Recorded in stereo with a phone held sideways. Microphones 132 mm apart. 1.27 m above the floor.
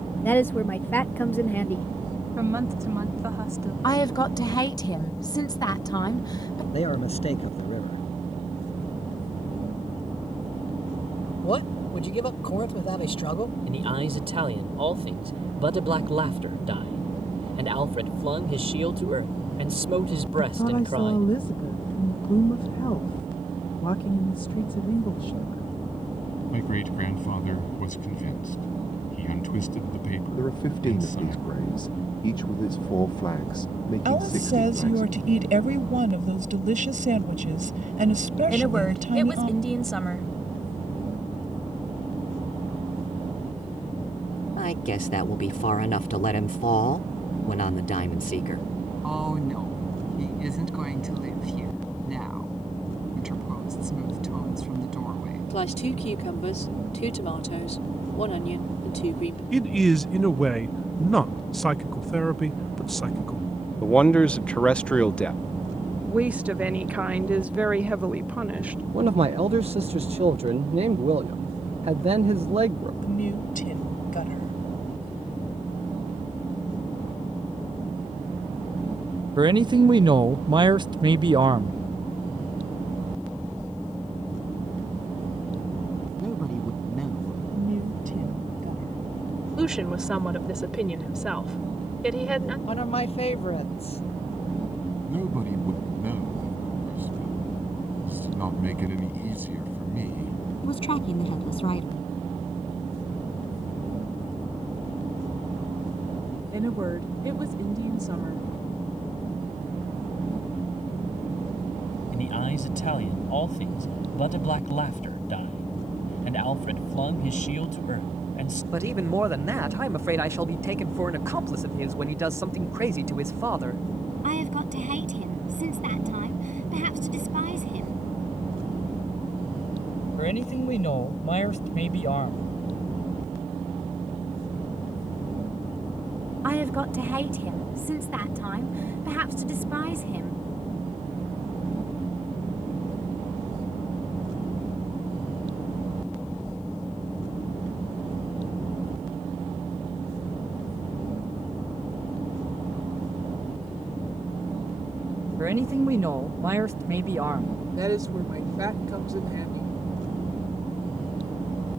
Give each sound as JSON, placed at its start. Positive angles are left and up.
{"t": 0.2, "sound": "a woman speaking", "side_deg": 15}
{"t": 2.4, "sound": "a woman speaking", "side_deg": -20}
{"t": 3.8, "sound": "a woman speaking", "side_deg": 30}
{"t": 6.7, "sound": "a man speaking", "side_deg": 50}
{"t": 11.4, "sound": "a man speaking", "side_deg": 45}
{"t": 13.7, "sound": "a man speaking", "side_deg": -45}
{"t": 20.4, "sound": "a woman speaking", "side_deg": 40}
{"t": 26.5, "sound": "a man speaking", "side_deg": 75}
{"t": 30.4, "sound": "a man speaking", "side_deg": 35}
{"t": 34.0, "sound": "a woman speaking", "side_deg": -75}
{"t": 38.5, "sound": "a woman speaking", "side_deg": 5}
{"t": 44.6, "sound": "a man speaking", "side_deg": 85}
{"t": 49.0, "sound": "a woman speaking", "side_deg": -5}
{"t": 55.5, "sound": "a woman speaking", "side_deg": 55}
{"t": 59.5, "sound": "a man speaking", "side_deg": 0}
{"t": 63.8, "sound": "a man speaking", "side_deg": 10}
{"t": 66.1, "sound": "a woman speaking", "side_deg": -10}
{"t": 68.9, "sound": "a man speaking", "side_deg": -50}
{"t": 73.0, "sound": "a woman speaking", "side_deg": 85}
{"t": 79.4, "sound": "a man speaking", "side_deg": -35}
{"t": 86.2, "sound": "a man speaking", "side_deg": 5}
{"t": 87.5, "sound": "a woman speaking", "side_deg": -75}
{"t": 89.6, "sound": "a woman speaking", "side_deg": -5}
{"t": 92.7, "sound": "a woman speaking", "side_deg": 50}
{"t": 95.1, "sound": "a man speaking", "side_deg": -15}
{"t": 100.6, "sound": "a woman speaking", "side_deg": 45}
{"t": 106.5, "sound": "a woman speaking", "side_deg": -30}
{"t": 112.1, "sound": "a man speaking", "side_deg": 70}
{"t": 118.7, "sound": "a man speaking", "side_deg": -20}
{"t": 124.2, "sound": "a woman speaking", "side_deg": -70}
{"t": 130.2, "sound": "a man speaking", "side_deg": 60}
{"t": 136.4, "sound": "a woman speaking", "side_deg": -15}
{"t": 155.4, "sound": "a man speaking", "side_deg": -20}
{"t": 157.8, "sound": "a woman speaking", "side_deg": -25}